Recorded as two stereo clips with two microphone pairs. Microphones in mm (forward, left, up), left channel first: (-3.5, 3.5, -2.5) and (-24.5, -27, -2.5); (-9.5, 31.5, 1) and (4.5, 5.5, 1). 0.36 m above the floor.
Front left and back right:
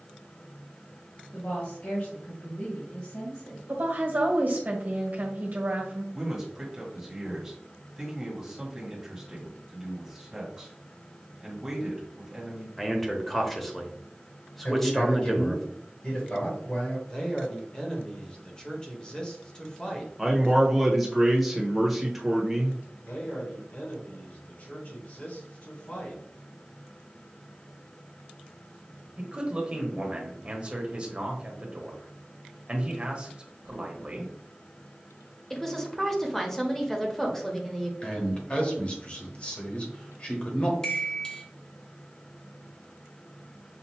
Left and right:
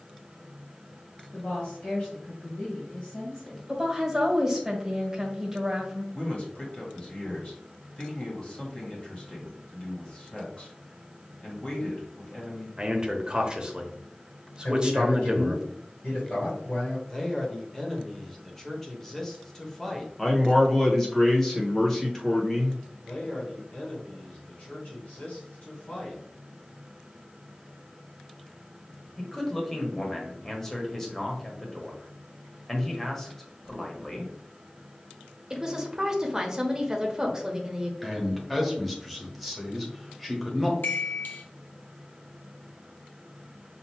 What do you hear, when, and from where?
1.3 s a woman speaking: 75° left, 1.7 m
3.7 s a woman speaking: 140° right, 1.3 m
6.1 s a man speaking: 160° left, 1.9 m
12.8 s a man speaking: 25° right, 0.9 m
14.6 s a man speaking: 100° left, 2.5 m
17.1 s a man speaking: 75° left, 1.1 m
20.2 s a man speaking: 155° left, 1.3 m
23.0 s a man speaking: 95° left, 2.5 m
29.2 s a man speaking: 170° right, 1.2 m
35.5 s a woman speaking: 5° right, 0.9 m
38.0 s a man speaking: 35° left, 1.3 m
40.8 s a chime: 125° left, 1.2 m